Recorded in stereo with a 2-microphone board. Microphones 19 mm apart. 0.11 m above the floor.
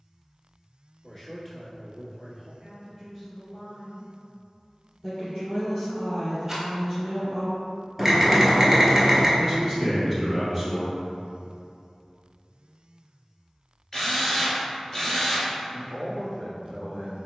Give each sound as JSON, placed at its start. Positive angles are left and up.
{"t": 1.0, "sound": "a man speaking", "side_deg": 20, "distance_m": 1.4}
{"t": 2.6, "sound": "a woman speaking", "side_deg": -10, "distance_m": 1.7}
{"t": 5.0, "sound": "a woman speaking", "side_deg": 20, "distance_m": 2.0}
{"t": 6.5, "sound": "a rattle", "side_deg": -20, "distance_m": 1.0}
{"t": 8.0, "sound": "typing on a keyboard", "side_deg": -10, "distance_m": 0.8}
{"t": 9.4, "sound": "a man speaking", "side_deg": 10, "distance_m": 1.4}
{"t": 13.9, "sound": "a drill", "side_deg": 25, "distance_m": 1.5}
{"t": 15.7, "sound": "a man speaking", "side_deg": 15, "distance_m": 1.2}